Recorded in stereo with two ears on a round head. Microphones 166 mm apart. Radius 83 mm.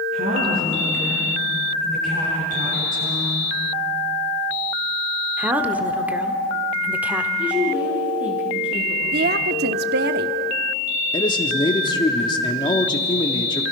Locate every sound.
0.1 s a woman speaking: 45° right (ahead or behind), 10 m
5.4 s a woman speaking: 10° right (ahead or behind), 1.3 m
7.4 s a woman speaking: 10° right (ahead or behind), 6.5 m
9.1 s a woman speaking: 55° right (ahead or behind), 1.0 m
11.1 s a man speaking: 25° left (ahead or behind), 1.6 m